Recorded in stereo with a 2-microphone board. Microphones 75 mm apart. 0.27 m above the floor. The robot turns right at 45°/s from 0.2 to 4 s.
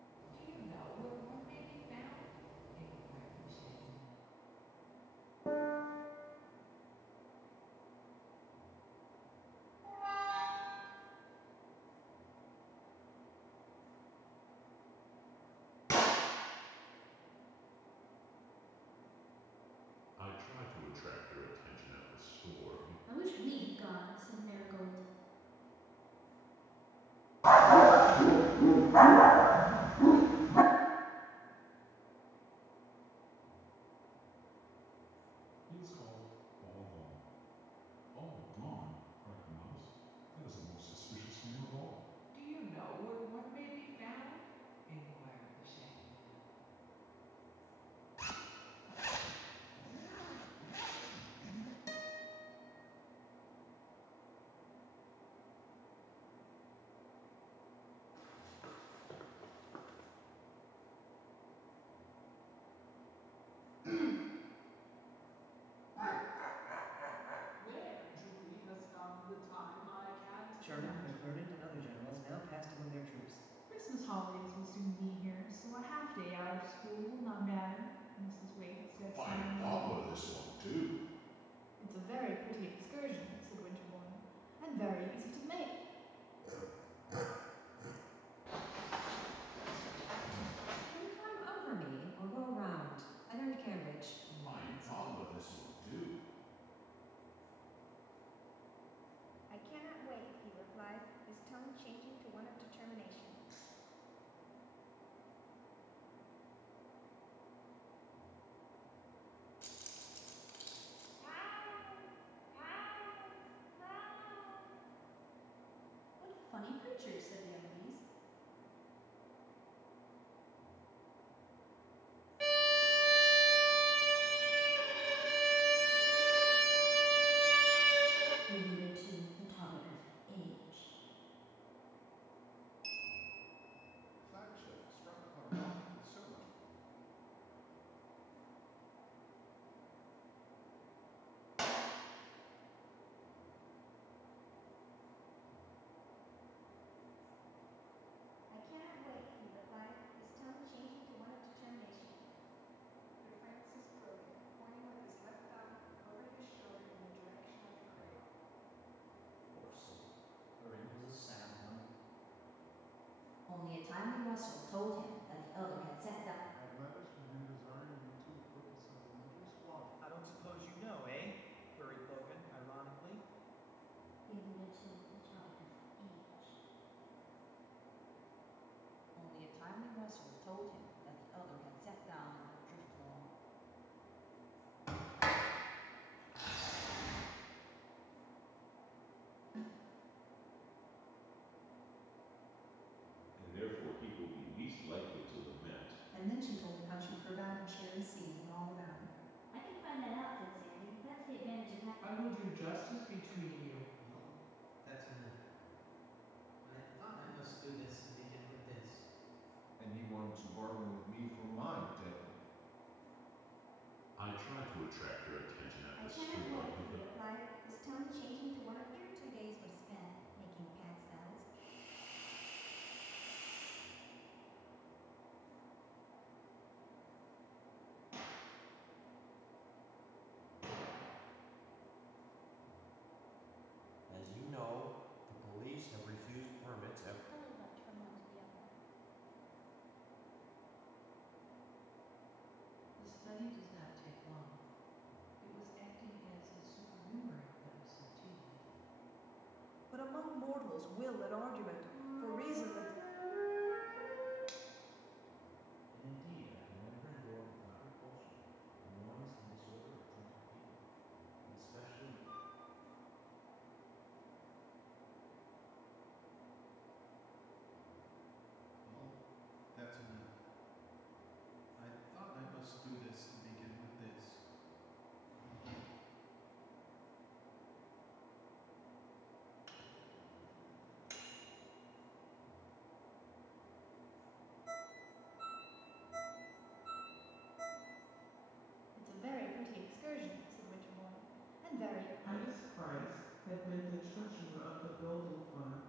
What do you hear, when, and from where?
0.3 s a woman speaking: 110° left, 1.7 m; by 4.2 s 85° right, 1.7 m
5.5 s a piano: 40° left (ahead or behind), 0.5 m
9.8 s a squeak: 15° right (ahead or behind), 0.5 m
15.9 s a clap: 50° left (ahead or behind), 2.5 m
20.2 s a man speaking: 45° right (ahead or behind), 2.5 m
23.1 s a woman speaking: 40° right (ahead or behind), 2 m
27.4 s a dog barking: 40° left (ahead or behind), 0.7 m
35.7 s a man speaking: 45° left (ahead or behind), 3 m
42.3 s a woman speaking: 20° left (ahead or behind), 2.5 m
48.2 s a zipper: 40° left (ahead or behind), 0.6 m
51.9 s a guitar: 45° left (ahead or behind), 1.1 m
58.1 s running footsteps: 55° left (ahead or behind), 3 m; by 60.1 s 75° left (ahead or behind), 0.7 m
63.8 s throat clearing: 35° right (ahead or behind), 1.9 m
66.0 s laughter: 35° left (ahead or behind), 1.2 m
67.6 s a woman speaking: 65° left (ahead or behind), 2.5 m
70.6 s a man speaking: 15° right (ahead or behind), 1.1 m
73.7 s a woman speaking: 15° left (ahead or behind), 1.8 m
78.9 s a man speaking: 60° left (ahead or behind), 3.5 m
81.8 s a woman speaking: 20° right (ahead or behind), 1.0 m
86.4 s sawing: 75° right (ahead or behind), 0.9 m
88.5 s running footsteps: 15° left (ahead or behind), 1.4 m; by 90.8 s 10° right (ahead or behind), 3 m
90.9 s a woman speaking: 45° left (ahead or behind), 1.5 m
94.2 s a man speaking: 50° left (ahead or behind), 1.5 m
99.5 s a woman speaking: 20° left (ahead or behind), 1.0 m
103.5 s a dropped coin: 55° left (ahead or behind), 3.5 m
109.6 s keys jangling: 30° left (ahead or behind), 0.8 m
111.2 s a cat meowing: 25° left (ahead or behind), 1.2 m
116.2 s a woman speaking: 50° left (ahead or behind), 1.6 m
122.4 s a violin: centre (ahead or behind), 0.8 m
128.5 s a woman speaking: 45° left (ahead or behind), 1.2 m
132.8 s a clink: 5° left (ahead or behind), 1.3 m
134.2 s a man speaking: 20° left (ahead or behind), 1.4 m
135.5 s a snare drum: 15° left (ahead or behind), 3 m
141.6 s a clap: 5° right (ahead or behind), 1.3 m
148.5 s a woman speaking: 55° right (ahead or behind), 1.5 m
153.2 s a woman speaking: 30° right (ahead or behind), 1.9 m
159.6 s a man speaking: 20° left (ahead or behind), 1.4 m
163.5 s a woman speaking: 10° left (ahead or behind), 2 m
166.4 s a man speaking: 65° right (ahead or behind), 2.5 m
170.0 s a man speaking: 25° left (ahead or behind), 0.9 m
174.3 s a woman speaking: 50° left (ahead or behind), 2.5 m
179.2 s a woman speaking: 15° left (ahead or behind), 1.2 m
184.9 s a sliding door: 40° left (ahead or behind), 1.5 m
189.5 s a snare drum: 10° right (ahead or behind), 1.9 m
193.4 s a man speaking: 40° left (ahead or behind), 3.5 m
196.1 s a woman speaking: 45° left (ahead or behind), 2 m
199.5 s a woman speaking: 10° right (ahead or behind), 3 m
202.0 s a woman speaking: 25° right (ahead or behind), 3 m
204.0 s a man speaking: 40° right (ahead or behind), 3 m
209.8 s a man speaking: 35° left (ahead or behind), 1.9 m
214.2 s a man speaking: 50° right (ahead or behind), 2.5 m
216.0 s a woman speaking: 55° right (ahead or behind), 2.5 m
218.9 s a woman speaking: 5° right (ahead or behind), 1.4 m
221.5 s a hiss: 25° left (ahead or behind), 1.1 m
228.1 s a gunshot: 30° right (ahead or behind), 1.2 m
234.1 s a man speaking: 35° right (ahead or behind), 1.2 m
237.3 s a woman speaking: 15° left (ahead or behind), 1.1 m
243.0 s a woman speaking: 65° left (ahead or behind), 3 m
249.9 s a woman speaking: centre (ahead or behind), 1.0 m
251.9 s a flute: 25° right (ahead or behind), 2.5 m
254.5 s a finger snap: 10° right (ahead or behind), 0.7 m
255.9 s a man speaking: 50° right (ahead or behind), 2.5 m
262.2 s a flute: 50° left (ahead or behind), 2 m
268.9 s a man speaking: 5° right (ahead or behind), 1.9 m
275.3 s a drawer: 85° left, 2.5 m
279.7 s a microwave: 35° right (ahead or behind), 1.1 m
284.7 s a ringtone: 5° right (ahead or behind), 0.6 m
289.0 s a woman speaking: 15° right (ahead or behind), 1.2 m
292.2 s a woman speaking: 50° left (ahead or behind), 1.7 m